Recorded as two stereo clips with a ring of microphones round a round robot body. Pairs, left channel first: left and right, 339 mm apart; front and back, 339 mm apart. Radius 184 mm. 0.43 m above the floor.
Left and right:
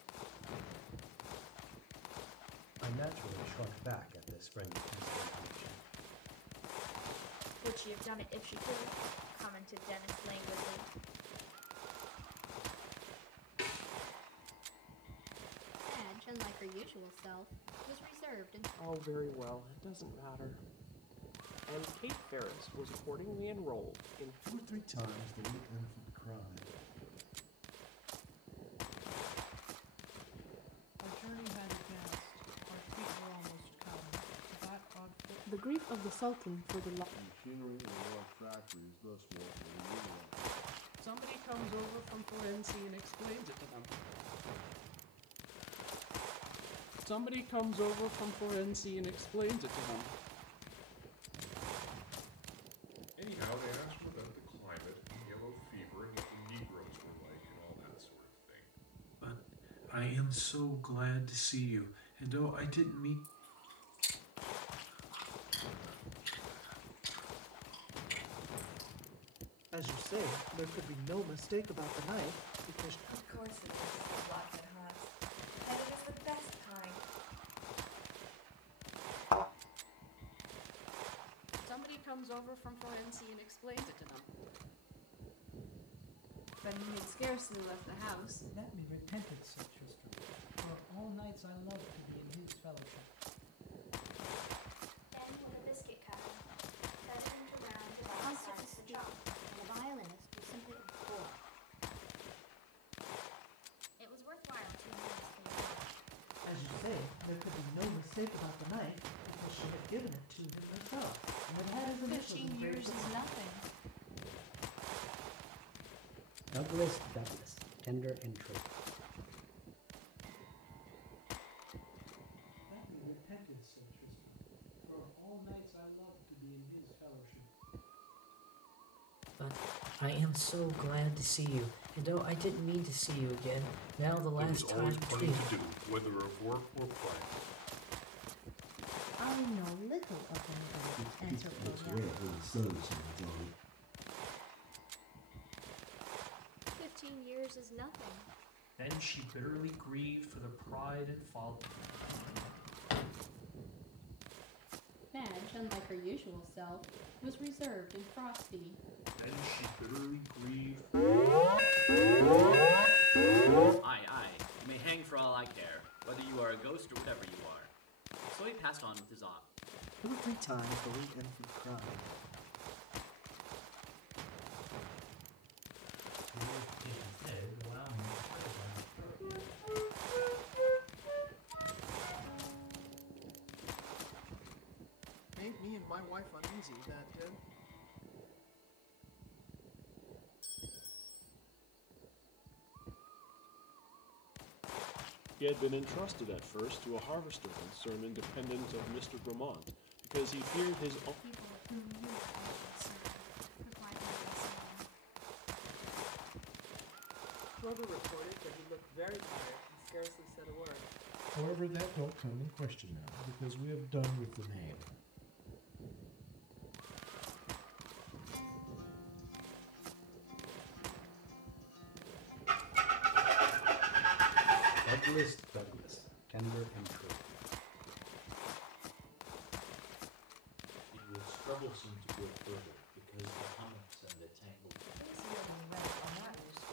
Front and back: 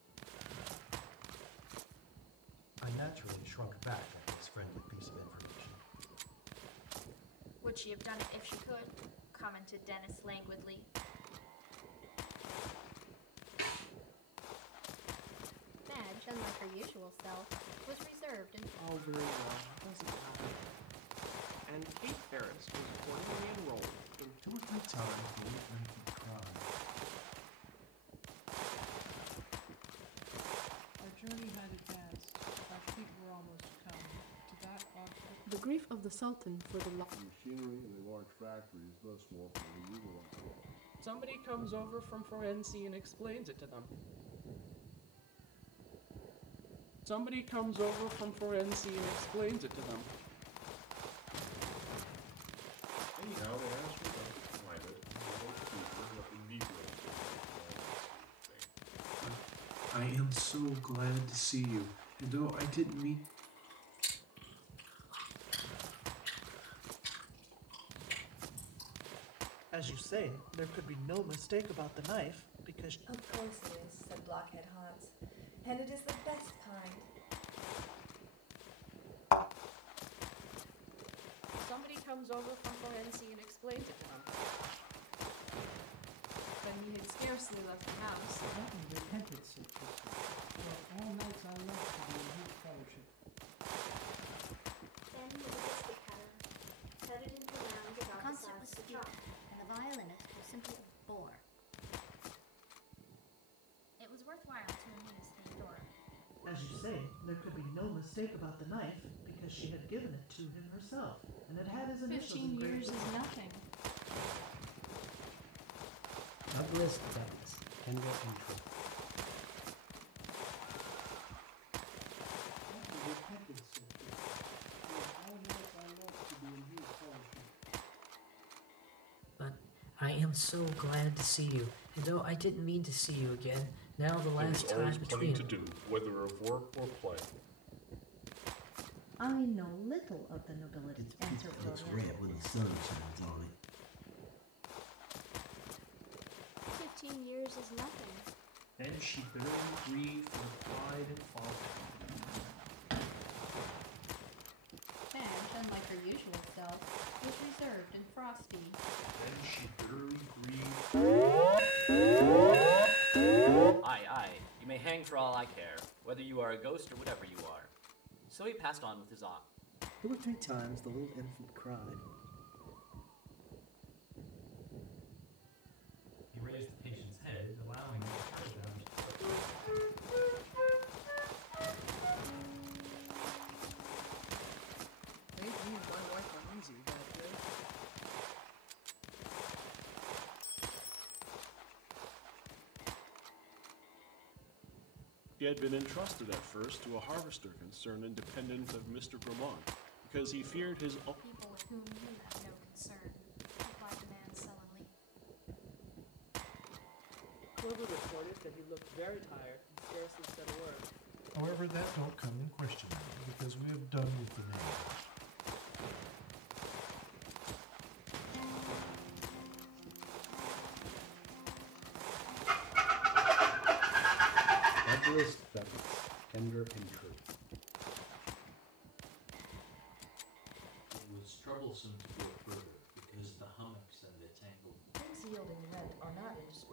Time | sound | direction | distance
2.8 | a man speaking | 25° left | 2 m
7.6 | a woman speaking | 25° left | 1.3 m
13.6 | a snare drum | 55° left | 7 m
15.9 | a woman speaking | 130° right | 1.3 m
18.8 | a woman speaking | 160° left | 1.1 m
24.4 | a man speaking | 15° left | 3.5 m
31.0 | a woman speaking | 80° left | 3 m
35.5 | a woman speaking | 175° left | 0.8 m
37.1 | a man speaking | 115° left | 1.6 m
41.0 | a woman speaking | 120° right | 1.0 m
47.1 | a woman speaking | 135° left | 1.1 m
53.2 | a man speaking | 85° left | 6.5 m
59.2 | a man speaking | 90° left | 5 m
63.2 | chewing | 65° left | 7.5 m
69.7 | a woman speaking | 170° right | 1.3 m
73.1 | a woman speaking | 100° left | 6.5 m
79.3 | a thud | 15° left | 1.7 m
81.7 | a woman speaking | 140° left | 1.8 m
86.6 | a woman speaking | 35° left | 1.6 m
88.5 | a man speaking | 110° left | 5 m
95.1 | a woman speaking | 95° left | 10 m
98.1 | a woman speaking | 30° right | 1.3 m
104.0 | a woman speaking | 115° left | 3.5 m
106.5 | a woman speaking | 50° left | 3.5 m
112.1 | a woman speaking | 75° left | 3.5 m
116.5 | a man speaking | straight ahead | 2.5 m
122.7 | a man speaking | 90° left | 6.5 m
129.4 | a man speaking | 20° left | 1.5 m
134.4 | a man speaking | 125° left | 2.5 m
139.2 | a woman speaking | 95° left | 2.0 m
141.0 | a man speaking | 15° left | 4.5 m
146.8 | a woman speaking | 65° right | 1.4 m
148.8 | a man speaking | 75° left | 3.5 m
151.6 | a drawer | 120° left | 0.8 m
155.1 | a woman speaking | straight ahead | 3 m
159.2 | a man speaking | 50° left | 4.5 m
160.9 | an alarm | 80° left | 2.5 m
163.8 | a man speaking | 130° left | 2 m
170.0 | a man speaking | 110° left | 2.0 m
176.3 | a man speaking | 20° left | 6 m
179.2 | a flute | 25° left | 1.6 m
182.2 | a guitar | 90° left | 6.5 m
185.4 | a woman speaking | 50° left | 1.0 m
190.4 | a clink | 25° left | 2 m
195.4 | a man speaking | 150° left | 1.1 m
201.2 | a woman speaking | 35° left | 2.5 m
207.6 | a woman speaking | 40° left | 1.2 m
211.3 | a man speaking | 10° left | 2.5 m
218.3 | a guitar | 110° left | 4 m
222.5 | a squeak | 95° right | 0.6 m
224.8 | a man speaking | 65° left | 2 m
230.9 | a man speaking | 60° left | 8 m
235.0 | a woman speaking | 105° left | 5.5 m